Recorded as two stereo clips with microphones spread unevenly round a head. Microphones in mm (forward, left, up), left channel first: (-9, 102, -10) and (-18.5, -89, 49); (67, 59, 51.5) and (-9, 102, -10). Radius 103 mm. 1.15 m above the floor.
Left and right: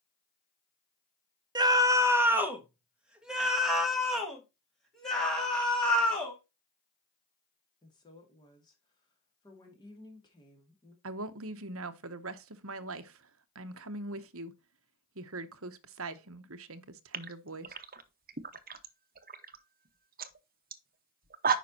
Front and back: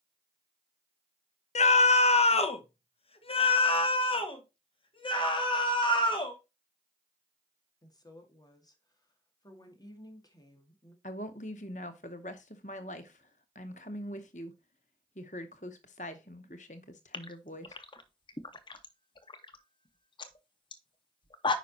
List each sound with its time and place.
1.6 s a scream: 15° right, 0.9 m; by 6.4 s 5° left, 3 m
7.8 s a woman speaking: 20° left, 2.5 m
11.0 s a woman speaking: 65° right, 0.7 m
17.1 s a gasp: 100° right, 0.7 m